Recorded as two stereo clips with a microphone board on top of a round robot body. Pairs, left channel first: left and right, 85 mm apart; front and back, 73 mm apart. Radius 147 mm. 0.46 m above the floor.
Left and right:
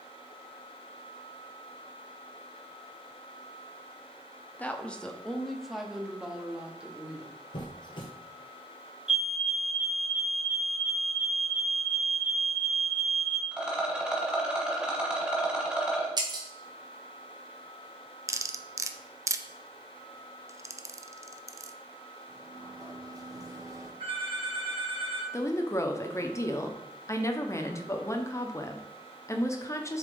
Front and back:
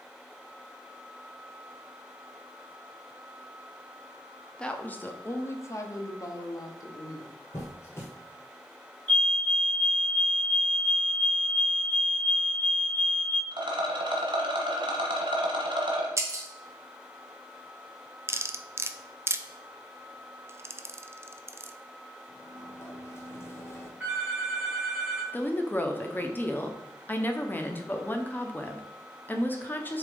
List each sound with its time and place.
4.6 s a woman speaking: 55° left, 0.9 m; by 7.3 s 15° right, 1.8 m
7.5 s a squeak: 60° left, 1.1 m
9.1 s a fire alarm: 20° right, 1.7 m
13.5 s a rattle: 170° right, 0.9 m
16.2 s breaking glass: 130° right, 1.2 m
18.3 s cutlery clinking: 135° right, 0.7 m
22.3 s a sliding door: 50° right, 1.5 m
24.0 s a phone ringing: 105° right, 2.5 m
25.3 s a woman speaking: 50° left, 0.9 m